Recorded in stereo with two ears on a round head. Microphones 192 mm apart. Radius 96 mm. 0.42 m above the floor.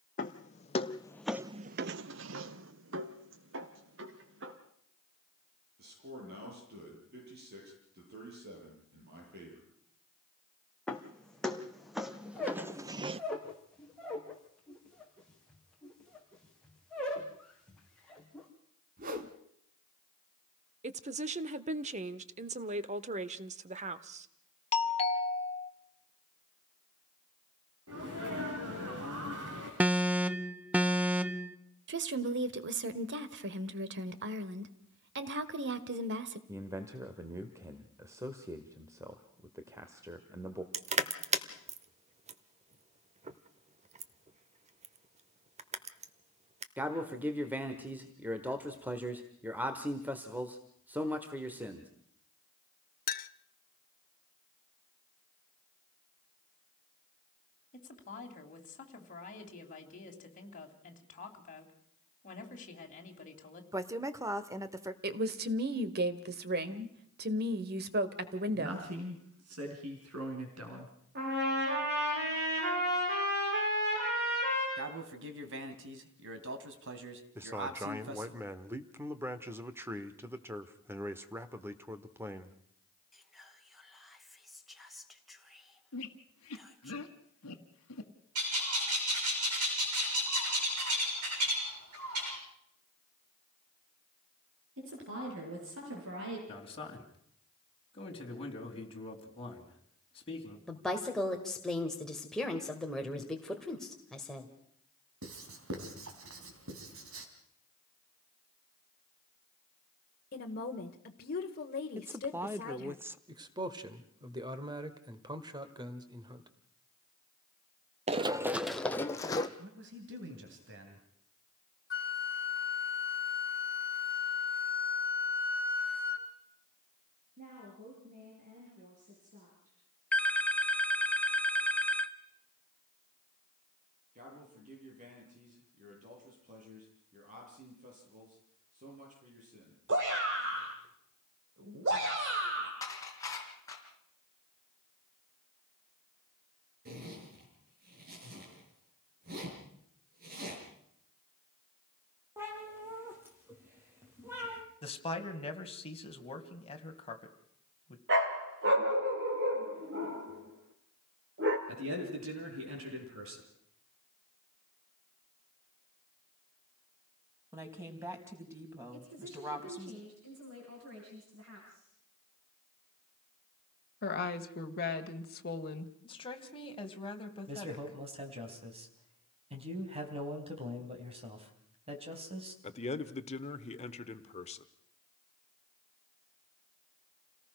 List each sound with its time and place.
0.2 s footsteps: 40° left (ahead or behind), 1.3 m; by 4.6 s 60° right (ahead or behind), 3 m
5.8 s a man speaking: 50° right (ahead or behind), 9 m
10.9 s footsteps: 5° left (ahead or behind), 2 m; by 13.2 s 30° right (ahead or behind), 0.5 m
12.2 s a squeak: 5° left (ahead or behind), 4 m
19.0 s a whoosh: 40° right (ahead or behind), 1.2 m
20.8 s a woman speaking: 35° right (ahead or behind), 0.9 m
24.7 s a doorbell: 30° left (ahead or behind), 1.3 m
27.9 s a sneeze: 80° right, 4.5 m
29.8 s an alarm: 5° right (ahead or behind), 0.6 m
31.9 s a woman speaking: 55° right (ahead or behind), 1.4 m
36.5 s a man speaking: 15° right (ahead or behind), 1.4 m
40.7 s crushing: 30° right (ahead or behind), 0.9 m
46.8 s a man speaking: 10° right (ahead or behind), 1.4 m
53.1 s a clink: 45° left (ahead or behind), 0.6 m
57.7 s a woman speaking: 40° left (ahead or behind), 3 m
63.7 s a woman speaking: 15° right (ahead or behind), 1.1 m
65.0 s a woman speaking: 50° right (ahead or behind), 1.5 m
68.5 s a man speaking: 80° right, 4 m
71.2 s a trumpet: 50° right (ahead or behind), 9 m
74.8 s a man speaking: 60° right (ahead or behind), 2.5 m
77.3 s a man speaking: 10° right (ahead or behind), 1.2 m
83.1 s whispering: centre (ahead or behind), 2 m
85.9 s a squeak: 75° left (ahead or behind), 1.6 m
88.3 s a bird: 80° right, 7 m
94.8 s a woman speaking: 65° right (ahead or behind), 8 m
96.5 s a man speaking: 30° left (ahead or behind), 4 m
100.7 s a woman speaking: 5° left (ahead or behind), 1.9 m
105.2 s writing: 70° right (ahead or behind), 3 m
110.3 s a woman speaking: 45° left (ahead or behind), 1.5 m
112.0 s a woman speaking: 10° right (ahead or behind), 0.8 m
113.3 s a man speaking: 20° right (ahead or behind), 1.6 m
118.1 s running footsteps: 30° right (ahead or behind), 0.7 m; by 119.5 s 20° left (ahead or behind), 1.4 m
119.6 s a man speaking: 60° right (ahead or behind), 3 m
121.9 s a flute: 45° left (ahead or behind), 3 m
127.4 s a woman speaking: 35° right (ahead or behind), 6.5 m
130.1 s a phone ringing: 5° left (ahead or behind), 0.6 m
134.2 s a man speaking: 40° right (ahead or behind), 8.5 m
139.9 s a shout: 60° right (ahead or behind), 2.5 m
142.8 s dishes clattering: 15° left (ahead or behind), 4 m
146.8 s a zipper: 45° right (ahead or behind), 6 m
152.4 s a cat meowing: 10° right (ahead or behind), 5 m
154.8 s a man speaking: 30° left (ahead or behind), 2.5 m
158.1 s a dog barking: 55° right (ahead or behind), 2 m
161.7 s a man speaking: 70° right (ahead or behind), 8 m
167.5 s a woman speaking: 15° right (ahead or behind), 3.5 m
168.9 s a woman speaking: 70° right (ahead or behind), 5.5 m
174.0 s a woman speaking: 50° left (ahead or behind), 1.8 m
176.0 s a woman speaking: 25° left (ahead or behind), 2.5 m
177.5 s a man speaking: 30° right (ahead or behind), 4 m
182.6 s a man speaking: 30° left (ahead or behind), 1.1 m